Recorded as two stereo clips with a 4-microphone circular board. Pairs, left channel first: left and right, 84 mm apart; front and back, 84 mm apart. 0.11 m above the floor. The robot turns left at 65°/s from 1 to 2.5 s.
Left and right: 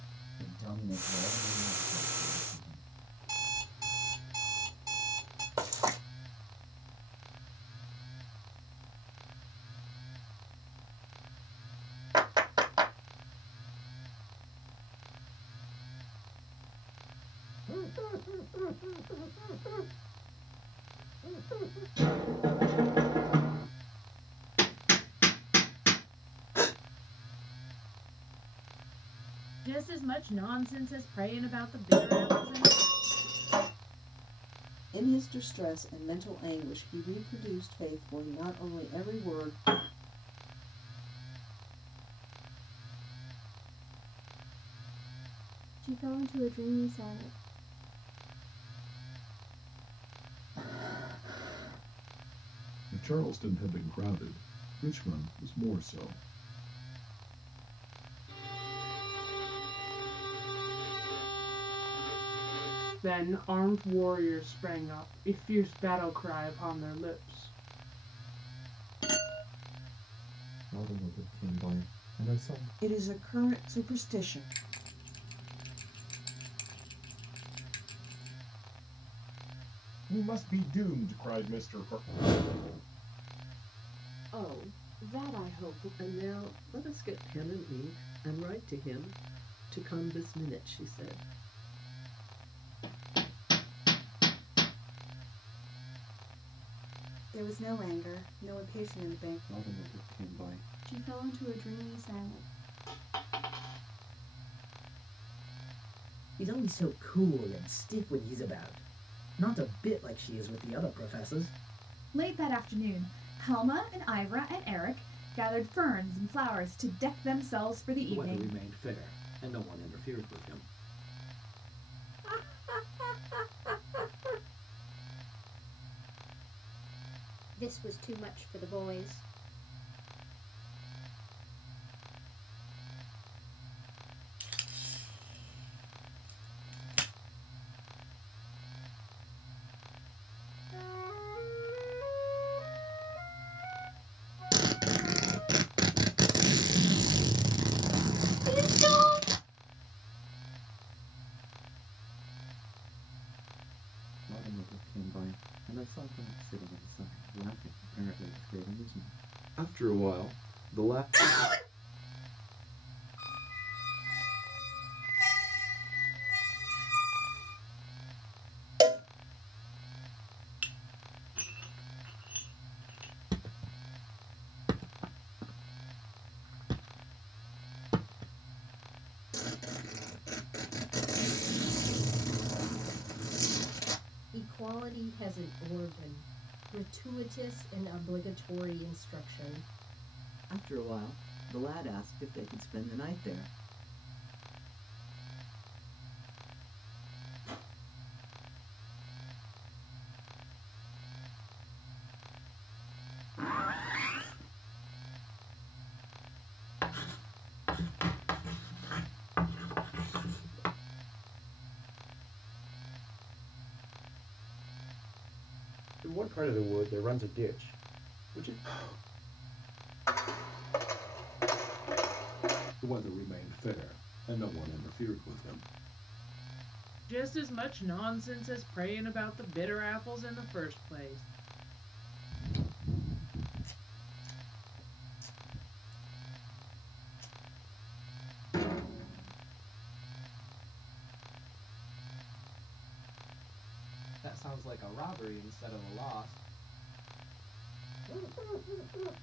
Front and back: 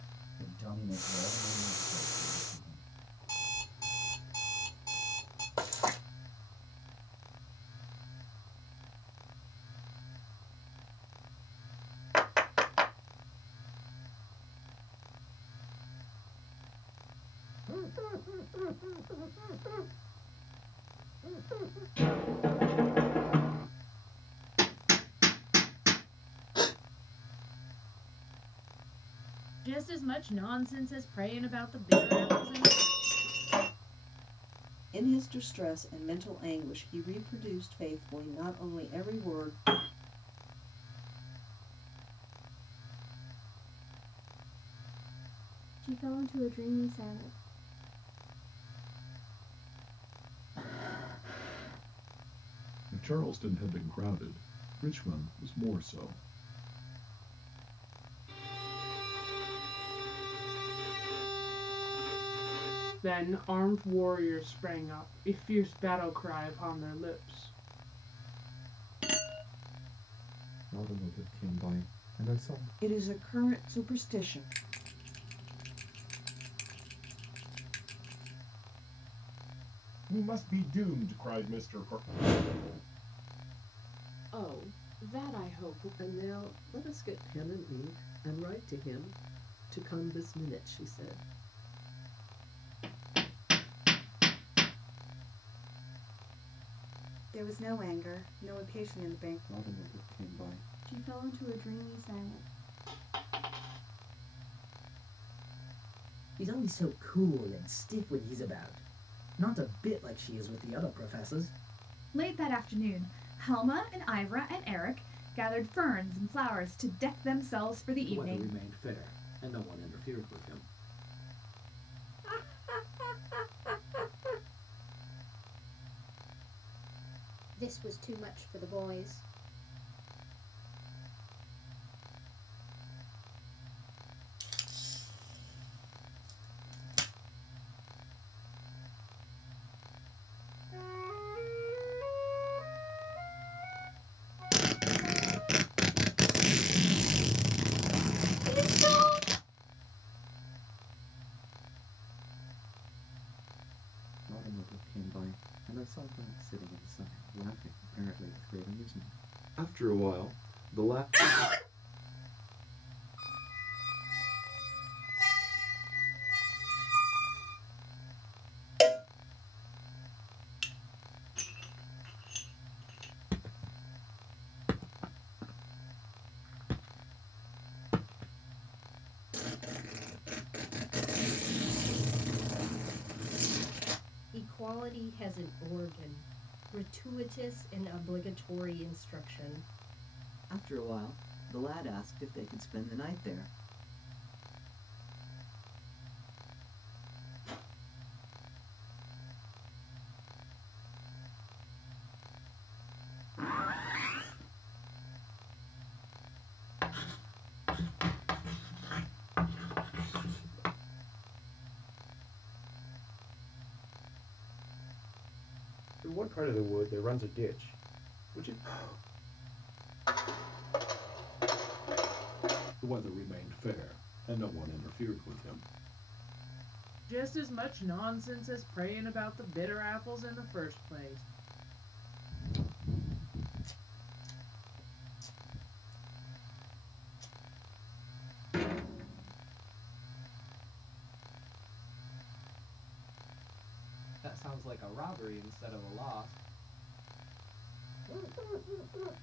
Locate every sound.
0.4 s a man speaking: 60° left, 2.5 m; by 2.9 s 40° right, 2.5 m
3.2 s an alarm clock: 45° right, 1.7 m
5.6 s frying: 45° right, 1.9 m
12.1 s a clap: 95° right, 2.5 m
17.7 s a squeak: 120° left, 0.6 m
22.0 s knocking: 70° right, 1.6 m
24.6 s hammering: 140° left, 1.8 m
26.6 s a gasp: 30° left, 0.7 m
29.6 s a woman speaking: 75° right, 1.2 m
31.9 s breaking glass: 85° right, 1.4 m
34.9 s a woman speaking: 95° left, 2.5 m
39.7 s a piano: 90° left, 2.5 m
45.8 s a woman speaking: 55° right, 1.8 m
50.5 s breathing: 75° right, 1.3 m
52.9 s a man speaking: 110° left, 1.3 m
58.3 s a violin: 85° left, 2.5 m
63.0 s a woman speaking: 105° right, 1.4 m
69.0 s a clink: 105° left, 1.6 m
70.7 s a man speaking: 100° right, 2.5 m
72.8 s a woman speaking: 55° right, 1.7 m
74.5 s a bell: 80° left, 0.6 m
80.1 s a man speaking: 135° left, 3 m
82.1 s a whoosh: 80° left, 1.6 m
84.3 s a woman speaking: 95° right, 2.0 m
86.0 s a woman speaking: 25° right, 1.4 m
92.8 s hammering: 100° left, 0.7 m
97.3 s a woman speaking: 80° left, 2 m
99.5 s a man speaking: 35° right, 2.0 m
100.9 s a woman speaking: 10° left, 1.3 m
102.9 s a dropped coin: 140° left, 2 m
106.4 s a man speaking: 140° left, 1.5 m
112.1 s a woman speaking: 80° right, 2 m
118.1 s a man speaking: 25° right, 1.6 m
122.2 s laughter: 55° right, 2 m
127.6 s a woman speaking: 145° left, 1.9 m
134.4 s tape being pulled: 155° right, 1.2 m
140.7 s a flute: 110° left, 1.5 m
144.5 s a zipper: 100° right, 0.6 m
148.4 s crying: 30° left, 1.7 m
154.3 s a man speaking: 120° right, 1.2 m
159.6 s a man speaking: 130° right, 1.3 m
161.1 s a scream: 110° left, 3 m
163.2 s a squeak: 40° left, 0.7 m
168.8 s a cowbell: 95° right, 0.5 m
170.6 s dishes clattering: 90° right, 0.7 m
173.3 s a thud: 115° right, 0.7 m
179.3 s a zipper: 115° left, 2.5 m
184.3 s a woman speaking: 75° right, 2 m
190.5 s a man speaking: 70° right, 1.5 m
197.4 s a whoosh: 95° right, 1.8 m
203.4 s a zipper: 35° left, 1.0 m
206.8 s writing: 55° left, 1.3 m
216.0 s a man speaking: 45° right, 2 m
218.6 s whispering: 5° left, 1.2 m
220.1 s a dropped coin: 35° left, 0.7 m
222.8 s a man speaking: 125° left, 3 m
227.1 s a woman speaking: 170° left, 1.3 m
232.3 s chewing: 35° left, 1.3 m
238.5 s dishes clattering: 95° left, 1.5 m
244.2 s a man speaking: 130° left, 3 m
248.1 s a squeak: 140° left, 1.9 m